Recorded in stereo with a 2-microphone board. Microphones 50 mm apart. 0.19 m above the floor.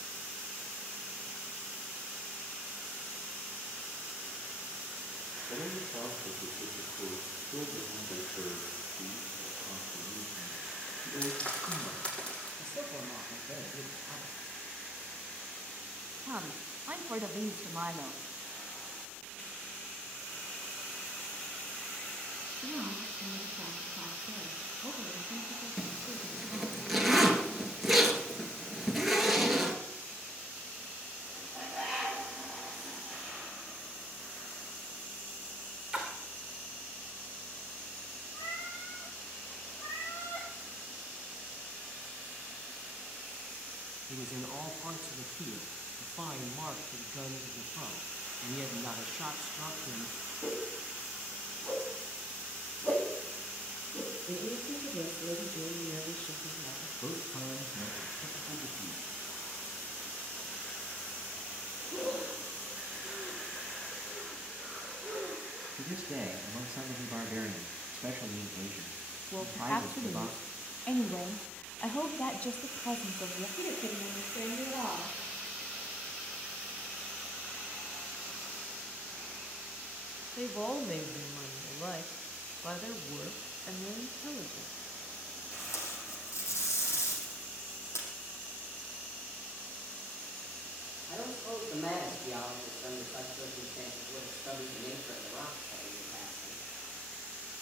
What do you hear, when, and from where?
5.5 s a man speaking: 20° left (ahead or behind), 7 m
11.2 s frying: 25° left (ahead or behind), 8 m
12.6 s a man speaking: 15° left (ahead or behind), 4 m
16.3 s a woman speaking: 35° right (ahead or behind), 1.3 m
22.6 s a woman speaking: 5° right (ahead or behind), 3 m
25.8 s a zipper: 5° right (ahead or behind), 2.5 m
31.3 s a bird: centre (ahead or behind), 9.5 m
35.9 s a splash: 10° right (ahead or behind), 4 m
38.3 s a cat meowing: 65° left (ahead or behind), 4 m
44.1 s a man speaking: 10° right (ahead or behind), 1.6 m
50.4 s a whoosh: 40° left (ahead or behind), 9 m
54.3 s a woman speaking: 15° left (ahead or behind), 2.5 m
57.0 s a man speaking: 35° left (ahead or behind), 1.9 m
61.9 s breathing: 10° left (ahead or behind), 9 m
65.8 s a man speaking: 25° right (ahead or behind), 1.5 m
69.3 s a woman speaking: 30° left (ahead or behind), 1.2 m
73.6 s a woman speaking: 70° left (ahead or behind), 4.5 m
80.4 s a woman speaking: 15° left (ahead or behind), 1.2 m
85.5 s tape being pulled: 80° left, 4.5 m
91.1 s a man speaking: 5° left (ahead or behind), 9.5 m